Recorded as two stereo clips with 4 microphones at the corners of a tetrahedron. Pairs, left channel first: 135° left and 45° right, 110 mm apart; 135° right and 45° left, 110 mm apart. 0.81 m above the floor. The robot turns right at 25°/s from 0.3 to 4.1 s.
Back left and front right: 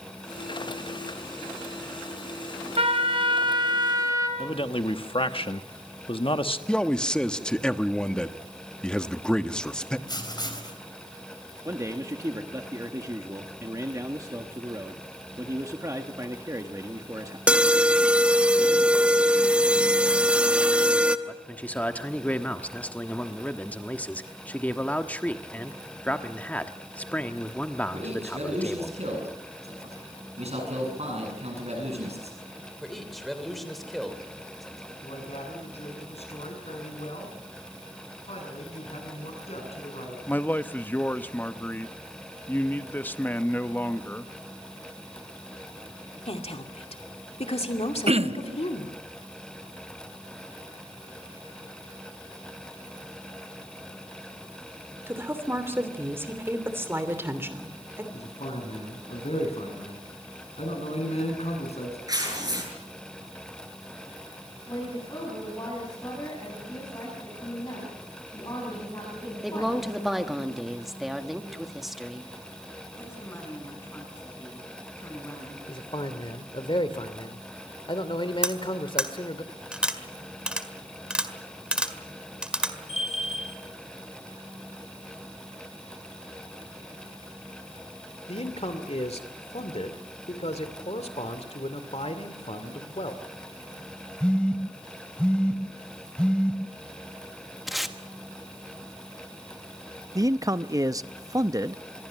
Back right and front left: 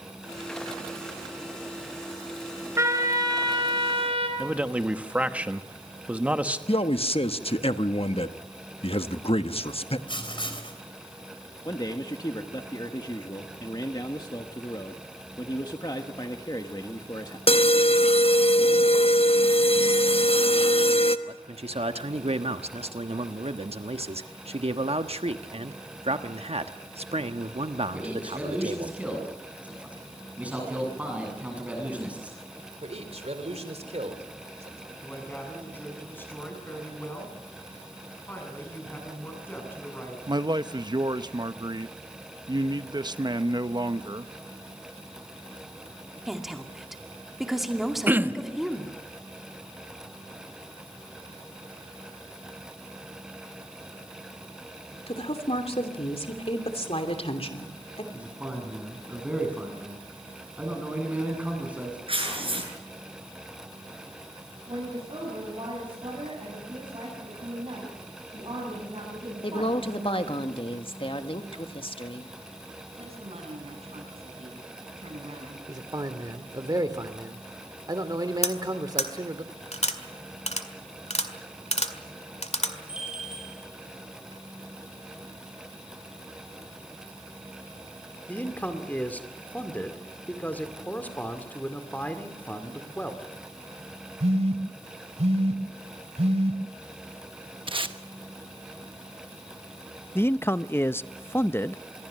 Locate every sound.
2.8 s a trumpet: 20° right, 4 m; by 4.3 s 15° left, 4 m
4.4 s a man speaking: 120° left, 1.1 m
6.7 s a man speaking: 145° right, 1.1 m
10.1 s writing: 175° right, 4 m
11.7 s a man speaking: 95° right, 1.5 m
17.5 s an alarm: 125° right, 1.0 m
21.3 s a man speaking: 60° left, 1.2 m
27.9 s a man speaking: 35° right, 8 m
32.8 s a man speaking: 45° left, 3.5 m
35.0 s a man speaking: 155° left, 7.5 m
40.3 s a man speaking: 70° left, 0.8 m
46.3 s a woman speaking: 130° left, 2.5 m
48.1 s throat clearing: 30° right, 0.6 m
55.1 s a woman speaking: 110° right, 2.5 m
58.1 s a man speaking: 125° left, 7 m
62.1 s tearing paper: 10° left, 8 m
64.7 s a woman speaking: 80° left, 7 m
69.4 s a woman speaking: 130° right, 1.6 m
73.0 s a woman speaking: 70° left, 7.5 m
75.7 s a man speaking: 95° left, 2 m
78.4 s cutlery clinking: 125° right, 1.7 m
82.9 s a bell: 125° left, 6 m
88.3 s a man speaking: 150° left, 2 m
94.2 s a phone buzzing: 55° left, 2 m
97.7 s tape being pulled: 45° left, 1.2 m
100.2 s a man speaking: 75° right, 0.5 m